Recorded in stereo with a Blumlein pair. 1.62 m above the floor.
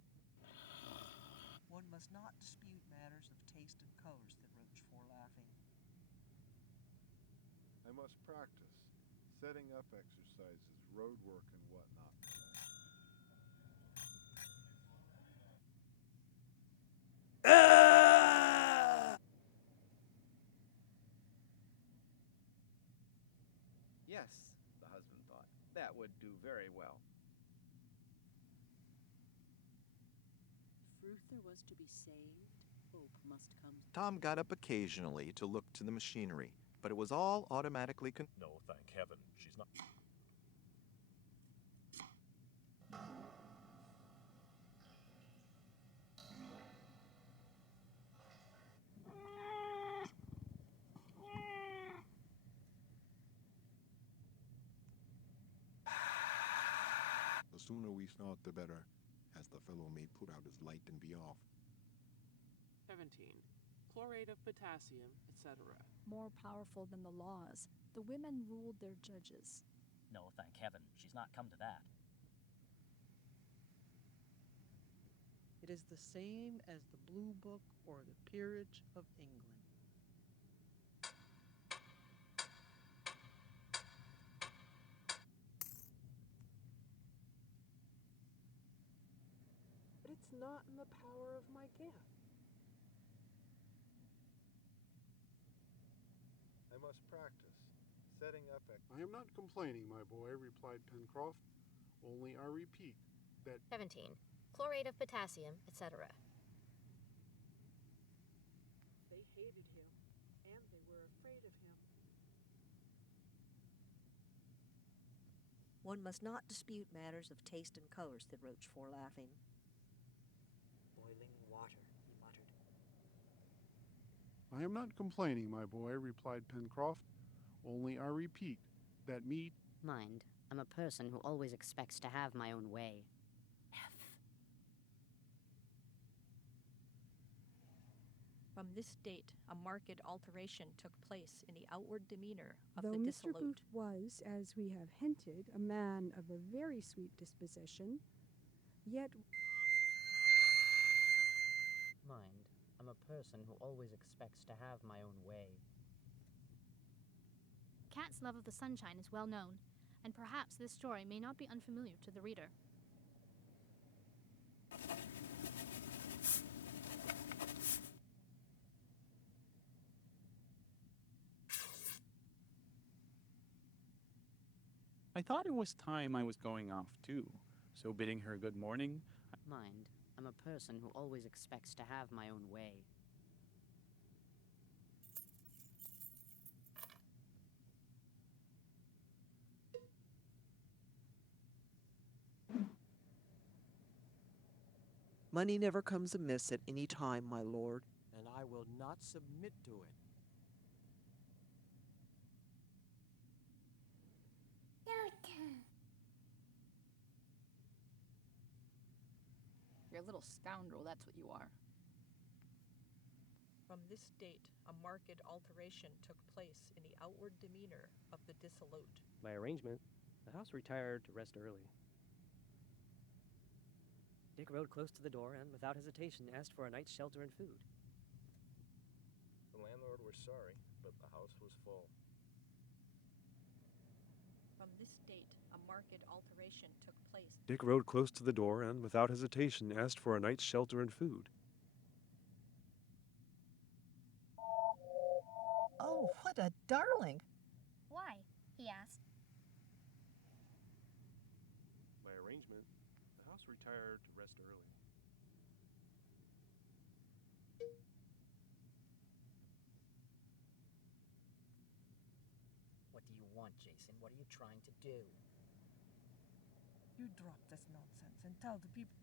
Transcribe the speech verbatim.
One must not dispute matters of taste and color, said Rochefort, laughing. I must practice, setting up exercises, road work, and whatnot. Yes, the husband thought, that would do very well. If Reuther was to be saved, hope must come. Tom got up occasionally to look to the machinery, but it was all automatically con- No, thank heaven, she's not. The sooner we start, the better, as the fellow may put out his light and be off. seventeen. Chlorate of potassium, et cetera. More powerful than the laws. The women ruled their judges. No, thank heaven, she's not come to that. It is the same as the Blue Book or the Peerage of England. It's not in the power of my gift. I must practice, setting up a... I am not complaining, my boy, replied Pencroft. Only I repeat that... seventeen. Chlorate of potassium, et cetera. They hated him, and they were afraid of him. One must not dispute matters of taste and color, said Rochefort, laughing. Boiling water, he muttered. I am not complaining, my boy, replied Pencroft. Only I repeat that meat... Mind, I'm a person who always expects to have my own way. F. From this date, a marked alteration took place in the outward demeanor of Though the dissolute. Mister Booth was, as we have hinted, a man of a very sweet disposition, yet... Mind, I'm a person who always expects to have my own way. Cat's love of the sunshine is well known, and perhaps this story may not be unfamiliar to the reader. I thought it was time I was going off, too, so bidding her good morning... Mind, I'm a person who always expects to have my own way. Money never comes amiss at any time, my lord. And I will not submit to it. You're a little scoundrel, that's what you are. From this date, a marked alteration took place in the outward demeanor of the dissolute. By arrangement, the house retired to rest early. Dick rode close to the door and, without hesitation, asked for a night's shelter and food. The landlord was sorry, but the house was full. From this date, a marked alteration took place. Dick rode close to the door and, without hesitation, asked for a night's shelter and food. Oh, what a darling! Why? He asked. By arrangement, the house retired to rest early. What do you want, Jason? What are you trying to do? You drop this nonsense and tell the people...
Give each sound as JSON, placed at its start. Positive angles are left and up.
{"t": 0.4, "sound": "snoring", "azimuth_deg": 55}
{"t": 1.7, "sound": "a woman speaking", "azimuth_deg": 50}
{"t": 7.8, "sound": "a man speaking", "azimuth_deg": -55}
{"t": 12.2, "sound": "a bicycle bell", "azimuth_deg": 65}
{"t": 17.4, "sound": "a shout", "azimuth_deg": 50}
{"t": 24.1, "sound": "a man speaking", "azimuth_deg": 60}
{"t": 30.8, "sound": "a woman speaking", "azimuth_deg": 65}
{"t": 33.9, "sound": "a man speaking", "azimuth_deg": 35}
{"t": 38.4, "sound": "a man speaking", "azimuth_deg": 50}
{"t": 39.7, "sound": "chopping", "azimuth_deg": -65}
{"t": 42.8, "sound": "dripping", "azimuth_deg": -20}
{"t": 48.9, "sound": "a cat meowing", "azimuth_deg": 15}
{"t": 55.9, "sound": "breathing", "azimuth_deg": 55}
{"t": 57.5, "sound": "a man speaking", "azimuth_deg": 30}
{"t": 62.9, "sound": "a woman speaking", "azimuth_deg": -55}
{"t": 66.1, "sound": "a woman speaking", "azimuth_deg": 0}
{"t": 70.1, "sound": "a man speaking", "azimuth_deg": 30}
{"t": 75.6, "sound": "a woman speaking", "azimuth_deg": -30}
{"t": 81.0, "sound": "ticking", "azimuth_deg": 15}
{"t": 85.6, "sound": "a dropped coin", "azimuth_deg": 30}
{"t": 90.0, "sound": "a woman speaking", "azimuth_deg": 10}
{"t": 96.7, "sound": "a man speaking", "azimuth_deg": 60}
{"t": 98.9, "sound": "a man speaking", "azimuth_deg": 25}
{"t": 103.7, "sound": "a woman speaking", "azimuth_deg": 20}
{"t": 109.1, "sound": "a woman speaking", "azimuth_deg": -65}
{"t": 115.8, "sound": "a woman speaking", "azimuth_deg": 5}
{"t": 121.0, "sound": "a man speaking", "azimuth_deg": 65}
{"t": 124.5, "sound": "a man speaking", "azimuth_deg": 0}
{"t": 129.8, "sound": "a woman speaking", "azimuth_deg": 40}
{"t": 133.7, "sound": "whispering", "azimuth_deg": 60}
{"t": 138.6, "sound": "a woman speaking", "azimuth_deg": -5}
{"t": 142.8, "sound": "a woman speaking", "azimuth_deg": -15}
{"t": 149.3, "sound": "a flute", "azimuth_deg": -25}
{"t": 152.0, "sound": "a woman speaking", "azimuth_deg": 5}
{"t": 157.9, "sound": "a woman speaking", "azimuth_deg": -25}
{"t": 164.7, "sound": "writing", "azimuth_deg": 65}
{"t": 171.5, "sound": "tearing paper", "azimuth_deg": 50}
{"t": 175.2, "sound": "a man speaking", "azimuth_deg": -10}
{"t": 179.4, "sound": "a woman speaking", "azimuth_deg": 35}
{"t": 185.0, "sound": "keys jangling", "azimuth_deg": -25}
{"t": 189.7, "sound": "a cowbell", "azimuth_deg": -55}
{"t": 192.5, "sound": "a whoosh", "azimuth_deg": 35}
{"t": 195.3, "sound": "a woman speaking", "azimuth_deg": -10}
{"t": 198.1, "sound": "a man speaking", "azimuth_deg": 40}
{"t": 204.9, "sound": "a child speaking", "azimuth_deg": -55}
{"t": 209.9, "sound": "a woman speaking", "azimuth_deg": -30}
{"t": 213.7, "sound": "a woman speaking", "azimuth_deg": 25}
{"t": 219.2, "sound": "a man speaking", "azimuth_deg": 15}
{"t": 224.4, "sound": "a man speaking", "azimuth_deg": -40}
{"t": 229.5, "sound": "a man speaking", "azimuth_deg": 55}
{"t": 234.6, "sound": "a woman speaking", "azimuth_deg": -65}
{"t": 237.5, "sound": "a man speaking", "azimuth_deg": 25}
{"t": 244.4, "sound": "a siren", "azimuth_deg": 45}
{"t": 245.8, "sound": "a woman speaking", "azimuth_deg": -40}
{"t": 247.9, "sound": "a woman speaking", "azimuth_deg": -20}
{"t": 252.0, "sound": "a man speaking", "azimuth_deg": -70}
{"t": 257.6, "sound": "a cowbell", "azimuth_deg": 35}
{"t": 262.9, "sound": "a man speaking", "azimuth_deg": 50}
{"t": 267.0, "sound": "a woman speaking", "azimuth_deg": 30}